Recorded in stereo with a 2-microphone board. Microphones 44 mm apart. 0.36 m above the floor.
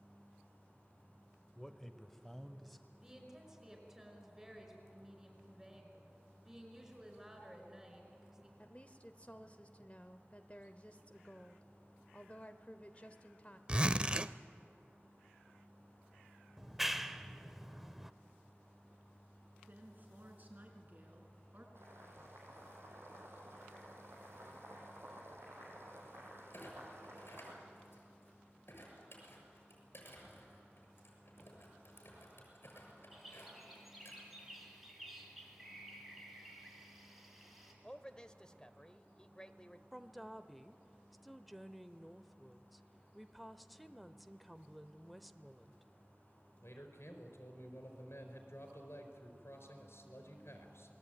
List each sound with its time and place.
1.6 s a man speaking: 10° left (ahead or behind), 1.3 m; by 2.8 s centre (ahead or behind), 2.5 m
2.9 s a woman speaking: 15° right (ahead or behind), 5 m
8.6 s a woman speaking: 30° left (ahead or behind), 1.0 m
13.7 s a zipper: 25° right (ahead or behind), 0.5 m
16.6 s a clap: 5° right (ahead or behind), 0.8 m
19.7 s a woman speaking: 40° right (ahead or behind), 4 m
21.8 s boiling: 65° right (ahead or behind), 4.5 m
26.5 s a clunk: 55° left (ahead or behind), 6.5 m
33.1 s a bird: 5° right (ahead or behind), 3.5 m
37.8 s a man speaking: 20° left (ahead or behind), 1.1 m
39.9 s a woman speaking: centre (ahead or behind), 0.9 m
46.6 s a man speaking: 65° left (ahead or behind), 4.5 m